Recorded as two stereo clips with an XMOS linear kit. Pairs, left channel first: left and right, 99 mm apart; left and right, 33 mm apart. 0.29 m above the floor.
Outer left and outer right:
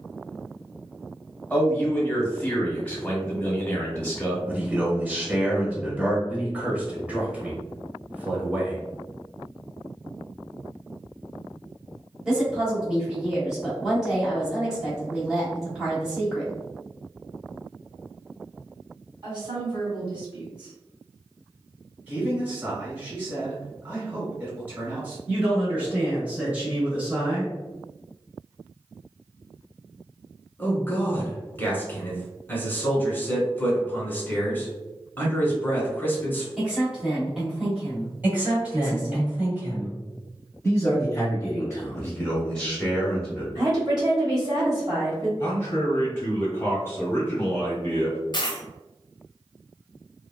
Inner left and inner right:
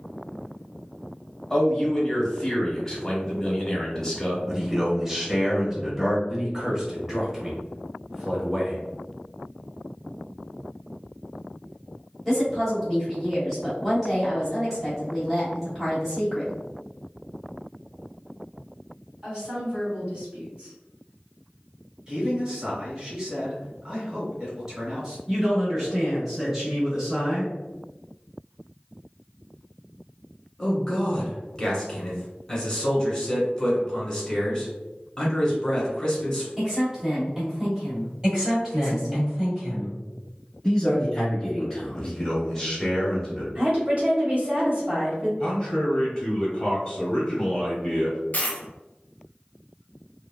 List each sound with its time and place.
1.5 s a man speaking: 15° left (ahead or behind), 1.4 m
4.5 s a man speaking: 15° right (ahead or behind), 1.0 m
6.3 s a man speaking: 15° right (ahead or behind), 0.9 m
12.2 s a woman speaking: 5° right (ahead or behind), 1.5 m
19.2 s a woman speaking: 45° right (ahead or behind), 1.6 m
22.1 s a man speaking: 20° right (ahead or behind), 1.2 m
25.3 s a man speaking: 10° right (ahead or behind), 1.1 m
30.6 s a man speaking: 20° left (ahead or behind), 1.1 m
36.6 s a woman speaking: 10° right (ahead or behind), 1.5 m
38.2 s a woman speaking: 15° right (ahead or behind), 1.6 m
40.6 s a man speaking: 20° left (ahead or behind), 1.4 m
41.9 s a man speaking: 10° left (ahead or behind), 1.3 m
43.5 s a woman speaking: 35° right (ahead or behind), 1.5 m
45.4 s a man speaking: 20° left (ahead or behind), 1.5 m
48.3 s a dropped coin: 50° left (ahead or behind), 0.8 m